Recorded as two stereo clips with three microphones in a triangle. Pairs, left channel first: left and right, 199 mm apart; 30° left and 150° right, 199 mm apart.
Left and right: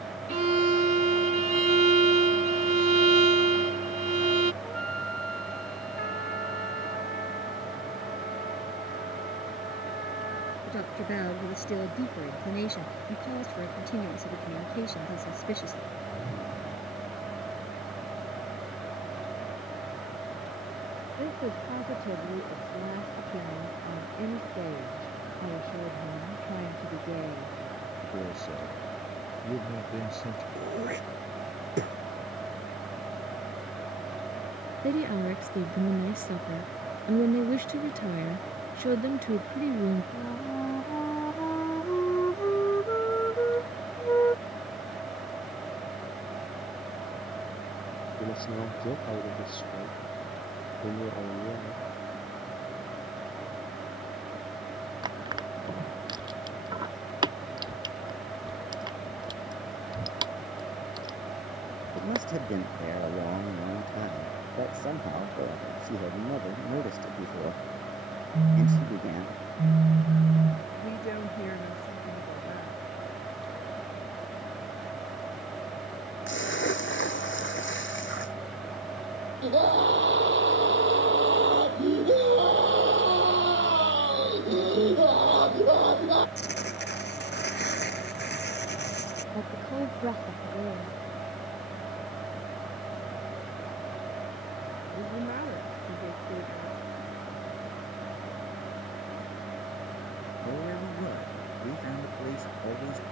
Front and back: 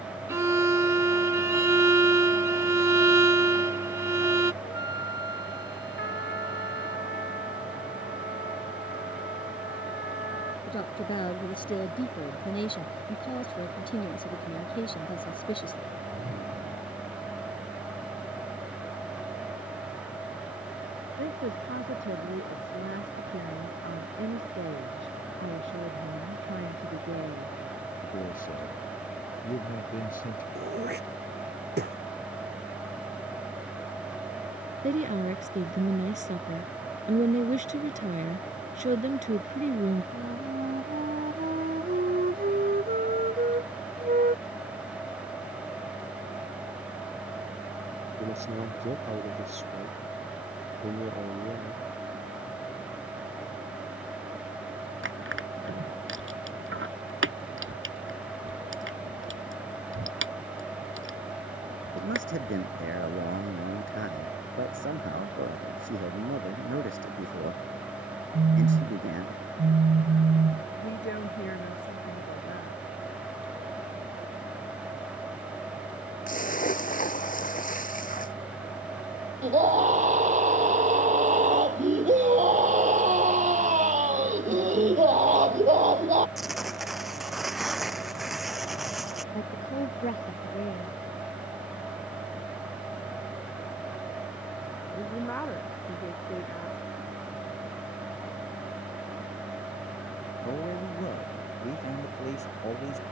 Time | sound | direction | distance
0.3 | a violin | 85° right | ?
4.6 | a flute | 5° left | ?
6.0 | a trumpet | 55° left | ?
10.7 | a woman speaking | 85° left | ?
15.9 | a whoosh | 170° left | ?
21.2 | a woman speaking | 135° right | ?
28.0 | a man speaking | straight ahead | ?
30.6 | throat clearing | 115° right | ?
34.8 | a woman speaking | 110° right | ?
40.1 | a flute | 170° left | ?
48.2 | a man speaking | 155° left | ?
55.0 | crushing | 160° right | ?
62.0 | a man speaking | 140° right | ?
68.3 | a phone buzzing | 145° right | ?
70.7 | a woman speaking | 55° left | ?
76.3 | a splash | 75° left | ?
79.4 | a scream | 100° right | ?
86.4 | tearing paper | 120° left | ?
89.3 | a woman speaking | 20° right | ?
94.9 | a woman speaking | 50° right | ?
100.4 | a man speaking | 85° left | ?